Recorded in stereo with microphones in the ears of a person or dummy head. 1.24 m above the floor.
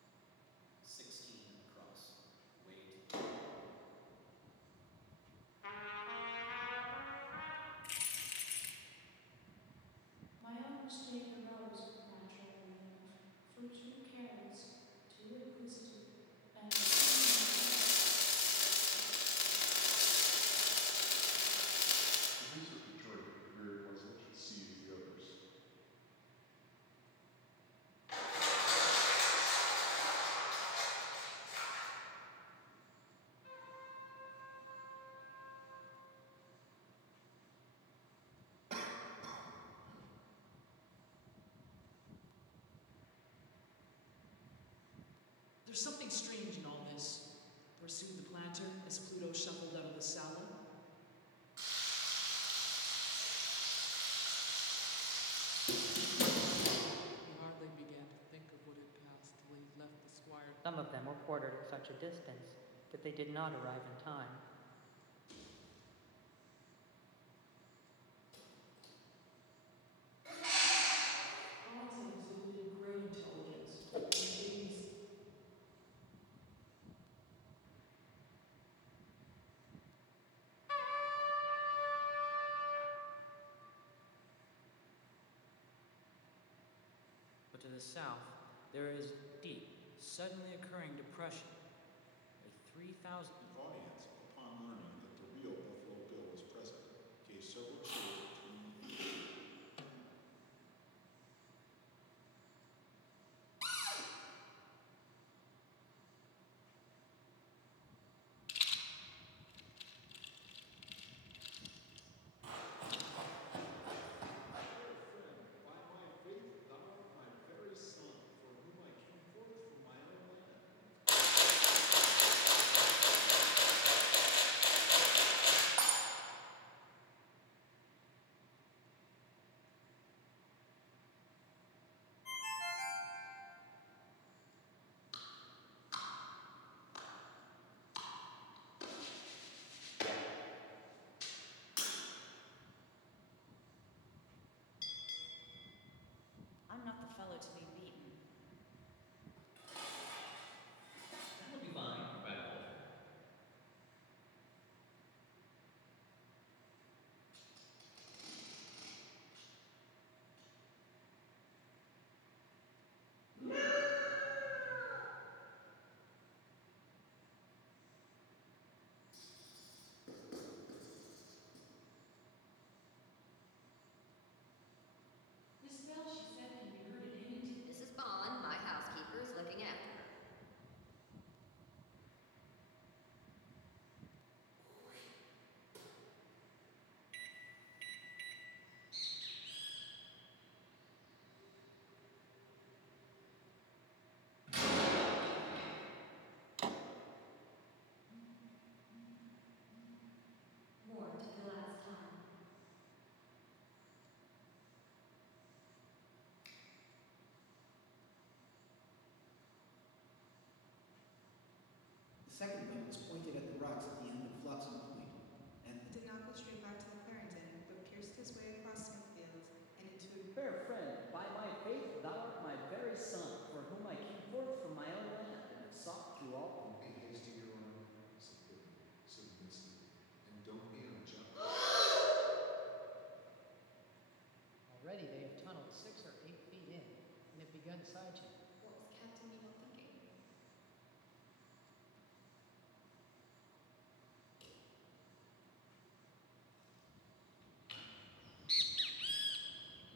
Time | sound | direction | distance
0.8 | a man speaking | 10° left (ahead or behind) | 2 m
3.1 | a door slam | 25° left (ahead or behind) | 1.6 m
5.6 | a trumpet | 55° left (ahead or behind) | 1.2 m
7.8 | keys jangling | 50° left (ahead or behind) | 0.8 m
10.4 | a woman speaking | 25° left (ahead or behind) | 4 m
16.7 | frying | 55° left (ahead or behind) | 1.6 m
22.4 | a man speaking | 25° left (ahead or behind) | 1.4 m
28.1 | crushing | 40° left (ahead or behind) | 4 m
33.4 | a trumpet | 35° left (ahead or behind) | 3 m
38.7 | a cough | 35° right (ahead or behind) | 1.6 m
45.7 | a woman speaking | 70° left (ahead or behind) | 1.3 m
51.6 | frying | 15° right (ahead or behind) | 2.5 m
55.7 | a squeak | 60° left (ahead or behind) | 2 m
57.2 | a woman speaking | 65° left (ahead or behind) | 0.7 m
60.6 | a man speaking | 25° right (ahead or behind) | 0.5 m
65.3 | a pop | 85° left | 2.5 m
68.3 | a squeak | 60° left (ahead or behind) | 3 m
70.2 | a bird | 5° left (ahead or behind) | 3 m
71.6 | a woman speaking | 10° right (ahead or behind) | 3 m
73.8 | a whoosh | 25° left (ahead or behind) | 0.9 m
80.7 | a trumpet | 60° left (ahead or behind) | 0.9 m
87.5 | a man speaking | 55° left (ahead or behind) | 0.6 m
93.4 | a man speaking | 80° left | 2 m
97.8 | chewing | 35° left (ahead or behind) | 1.6 m
99.8 | a snare drum | 30° left (ahead or behind) | 0.6 m
103.6 | a cupboard door | 20° left (ahead or behind) | 1.2 m
108.5 | a rattle | 35° left (ahead or behind) | 0.7 m
112.4 | running footsteps | 30° right (ahead or behind) | 2 m
114.8 | a man speaking | 65° left (ahead or behind) | 2.5 m
121.1 | a rattle | 25° left (ahead or behind) | 1.4 m
125.8 | breaking glass | 15° right (ahead or behind) | 4 m
132.2 | a ringtone | 40° left (ahead or behind) | 3 m
135.1 | a clap | 65° left (ahead or behind) | 2 m
141.8 | breaking glass | 70° left (ahead or behind) | 3.5 m
144.8 | a bell | 25° left (ahead or behind) | 1.2 m
146.7 | a woman speaking | 40° left (ahead or behind) | 1.0 m
149.4 | dishes clattering | 15° left (ahead or behind) | 1.5 m
151.4 | a man speaking | 50° left (ahead or behind) | 4 m
157.3 | tape being pulled | 10° left (ahead or behind) | 2.5 m
163.3 | a scream | 30° left (ahead or behind) | 3 m
169.1 | writing | 65° left (ahead or behind) | 3.5 m
175.6 | a woman speaking | 80° left | 3.5 m
177.7 | a woman speaking | 85° left | 1.5 m
184.6 | throat clearing | 10° right (ahead or behind) | 2.0 m
187.1 | a microwave | 55° right (ahead or behind) | 0.6 m
188.6 | a bird | 55° left (ahead or behind) | 2.0 m
194.5 | a door slam | 30° right (ahead or behind) | 4 m
196.6 | a door slam | 35° right (ahead or behind) | 0.6 m
198.1 | a phone buzzing | 60° left (ahead or behind) | 3 m
200.8 | a woman speaking | 30° right (ahead or behind) | 3.5 m
206.4 | a finger snap | 55° left (ahead or behind) | 3 m
212.3 | a man speaking | 40° left (ahead or behind) | 1.8 m
215.8 | a woman speaking | 75° left (ahead or behind) | 1.8 m
220.4 | a man speaking | 15° left (ahead or behind) | 0.9 m
226.6 | a man speaking | 60° left (ahead or behind) | 2.5 m
231.3 | breathing | 20° left (ahead or behind) | 1.7 m
234.7 | a man speaking | 5° right (ahead or behind) | 0.7 m
238.6 | a woman speaking | 55° left (ahead or behind) | 2.5 m
244.4 | a drawer | 25° left (ahead or behind) | 2.5 m
248.2 | a bird | 5° left (ahead or behind) | 0.5 m